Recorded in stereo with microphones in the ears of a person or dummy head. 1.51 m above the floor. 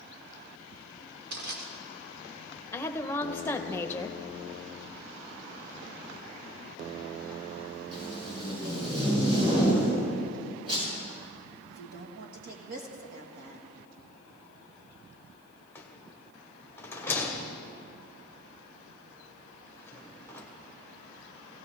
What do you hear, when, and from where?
1.3 s crushing: 60° right (ahead or behind), 2 m
2.7 s a woman speaking: 20° left (ahead or behind), 0.9 m
7.9 s tape being pulled: 30° right (ahead or behind), 6.5 m
11.7 s a woman speaking: 60° right (ahead or behind), 1.5 m
15.8 s a rattle: 10° left (ahead or behind), 1.2 m